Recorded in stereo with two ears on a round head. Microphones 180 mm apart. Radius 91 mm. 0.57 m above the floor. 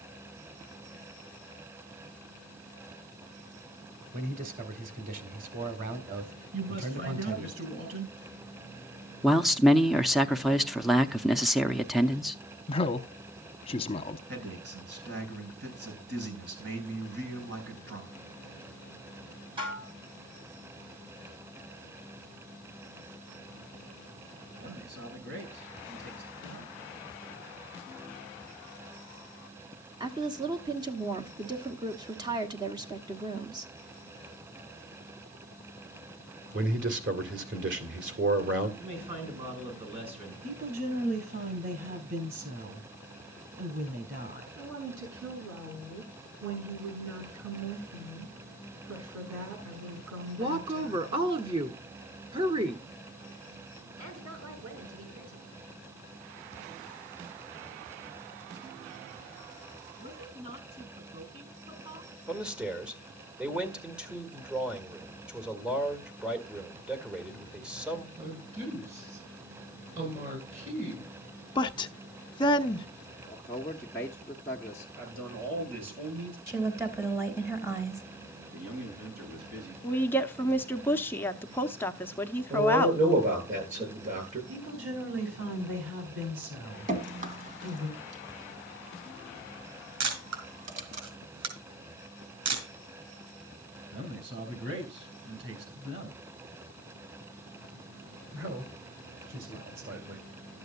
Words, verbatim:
When he discovered his condition, he swore a round oath you and turned upon Teddy. Mister Walton. Whilst many are sacrificed for lack of necessary attendance. No, she smiled. Headaches and staggering fits of dizziness made me reel like a drum. I saw the grapes. After this little pinch of warmth, the different groups retired to their respective rooms. When he discovered his condition, he swore a round... You may find a bottle of the lesser. People generally find they have been so when they die. I wanted to kill Raoul when he would not come with me, but for that I didn't come back. Walk over, all of you! Hurry! And not like women to be busy. Was it not too provoking, Papa? From the stairs, they went into the drawing room, which was a large, bright room decorated with a some a goose, a marquee. But then, walk over to Bates with Douglas. I've done all this only. She looked up with a light in her eyes. The young inventor was busy. What do you get from Mister Bushy at the post office? What'd he throw oh, out? I don't know about that," said the doctor. People generally find they have been so. Mm-hmm. Well, they saw the grapes and tasted them. No, she smiled slightly.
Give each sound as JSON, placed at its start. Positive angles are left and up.
{"t": 4.1, "sound": "a man speaking", "side_deg": -40, "distance_m": 1.7}
{"t": 6.5, "sound": "a man speaking", "side_deg": -60, "distance_m": 6.0}
{"t": 9.2, "sound": "a man speaking", "side_deg": 0, "distance_m": 0.6}
{"t": 12.7, "sound": "a man speaking", "side_deg": 25, "distance_m": 0.8}
{"t": 14.3, "sound": "a man speaking", "side_deg": -60, "distance_m": 5.0}
{"t": 19.6, "sound": "dishes clattering", "side_deg": -25, "distance_m": 2.5}
{"t": 24.6, "sound": "a man speaking", "side_deg": -65, "distance_m": 4.5}
{"t": 30.0, "sound": "a woman speaking", "side_deg": -20, "distance_m": 1.3}
{"t": 36.5, "sound": "a man speaking", "side_deg": -60, "distance_m": 2.5}
{"t": 38.8, "sound": "a man speaking", "side_deg": -35, "distance_m": 5.5}
{"t": 40.4, "sound": "a woman speaking", "side_deg": -45, "distance_m": 3.5}
{"t": 44.6, "sound": "a woman speaking", "side_deg": -80, "distance_m": 7.5}
{"t": 50.4, "sound": "a woman speaking", "side_deg": -25, "distance_m": 1.5}
{"t": 54.0, "sound": "a woman speaking", "side_deg": -75, "distance_m": 6.0}
{"t": 60.0, "sound": "a woman speaking", "side_deg": -30, "distance_m": 7.5}
{"t": 62.3, "sound": "a man speaking", "side_deg": -5, "distance_m": 2.0}
{"t": 68.2, "sound": "a woman speaking", "side_deg": -40, "distance_m": 7.5}
{"t": 71.5, "sound": "a woman speaking", "side_deg": 25, "distance_m": 0.9}
{"t": 73.3, "sound": "a man speaking", "side_deg": 15, "distance_m": 1.1}
{"t": 75.0, "sound": "a man speaking", "side_deg": -65, "distance_m": 8.5}
{"t": 76.5, "sound": "a woman speaking", "side_deg": -15, "distance_m": 3.0}
{"t": 78.5, "sound": "a man speaking", "side_deg": -50, "distance_m": 9.0}
{"t": 79.8, "sound": "a woman speaking", "side_deg": 10, "distance_m": 0.9}
{"t": 82.5, "sound": "a man speaking", "side_deg": -40, "distance_m": 9.5}
{"t": 84.5, "sound": "a woman speaking", "side_deg": -75, "distance_m": 4.0}
{"t": 86.9, "sound": "dripping", "side_deg": -40, "distance_m": 2.0}
{"t": 90.0, "sound": "a camera shutter", "side_deg": -60, "distance_m": 4.0}
{"t": 93.9, "sound": "a man speaking", "side_deg": -60, "distance_m": 4.0}
{"t": 98.3, "sound": "a man speaking", "side_deg": -65, "distance_m": 3.0}